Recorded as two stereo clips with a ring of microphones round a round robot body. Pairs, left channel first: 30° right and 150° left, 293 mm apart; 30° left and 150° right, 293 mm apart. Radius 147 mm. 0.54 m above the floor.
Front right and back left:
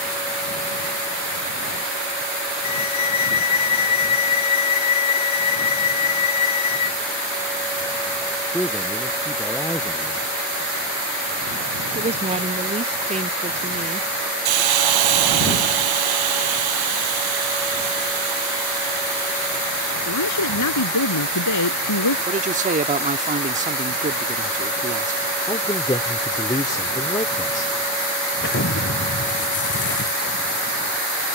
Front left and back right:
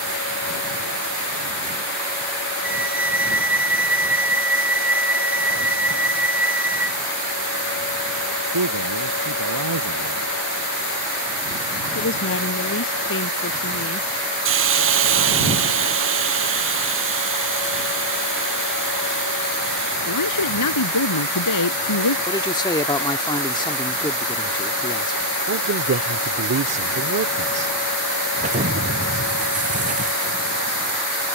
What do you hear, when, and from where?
2.6 s a flute: 65° right
8.5 s a man speaking: 115° right
11.9 s a woman speaking: 80° left
14.4 s a hiss: 160° left
20.1 s a man speaking: straight ahead
22.3 s a woman speaking: 100° left
25.5 s a man speaking: 105° right
28.4 s an explosion: 85° right